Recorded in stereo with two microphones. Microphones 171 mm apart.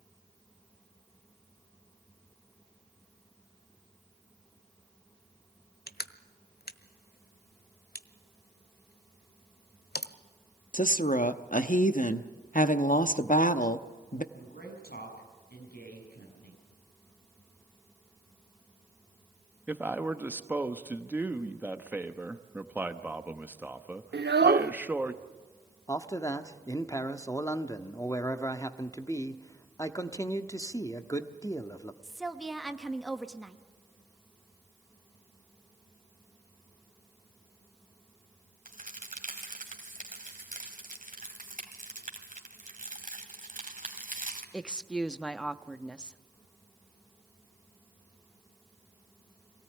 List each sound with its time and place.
5.9 s crushing: 70° left (ahead or behind), 1.0 m
10.7 s a woman speaking: 50° left (ahead or behind), 0.9 m
14.3 s a woman speaking: 65° left (ahead or behind), 6.5 m
19.7 s a man speaking: 10° right (ahead or behind), 1.0 m
24.1 s a child speaking: 85° right, 0.8 m
25.9 s a man speaking: 20° left (ahead or behind), 1.1 m
32.0 s a woman speaking: centre (ahead or behind), 1.0 m
38.6 s a crack: 50° right (ahead or behind), 2.5 m
44.5 s a woman speaking: 5° left (ahead or behind), 0.7 m